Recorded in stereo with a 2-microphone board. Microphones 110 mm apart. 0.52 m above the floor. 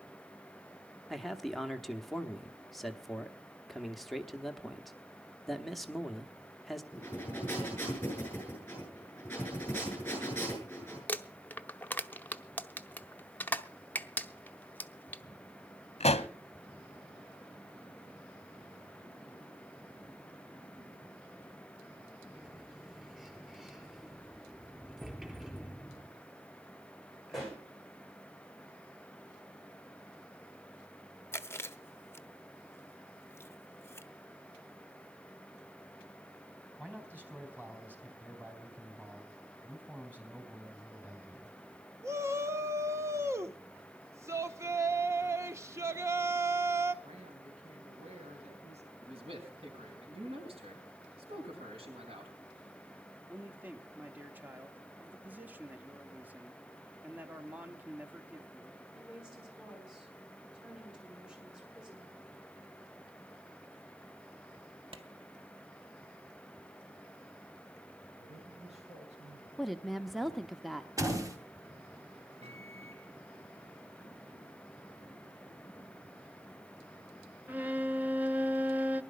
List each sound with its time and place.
1.1 s a man speaking: centre (ahead or behind), 1.1 m
6.9 s breathing: 15° left (ahead or behind), 7.5 m
11.1 s crumpling: 15° left (ahead or behind), 0.7 m
16.0 s a pop: 70° left (ahead or behind), 0.8 m
22.3 s a sliding door: 5° right (ahead or behind), 3.5 m
27.3 s a pop: centre (ahead or behind), 7.5 m
31.3 s chewing: 20° left (ahead or behind), 0.7 m
36.8 s a man speaking: 15° right (ahead or behind), 3.5 m
42.0 s a shout: 25° right (ahead or behind), 0.9 m
47.0 s a woman speaking: 80° right, 4 m
49.0 s a man speaking: 65° right (ahead or behind), 4.5 m
53.3 s a man speaking: 15° right (ahead or behind), 0.9 m
58.9 s a woman speaking: 5° right (ahead or behind), 6.5 m
64.9 s a clap: 55° right (ahead or behind), 1.5 m
68.2 s a man speaking: 80° right, 7 m
69.6 s a woman speaking: centre (ahead or behind), 0.7 m
71.0 s a door slam: 30° right (ahead or behind), 3 m
72.4 s a microwave: 65° right (ahead or behind), 4 m
77.5 s a violin: 15° right (ahead or behind), 0.7 m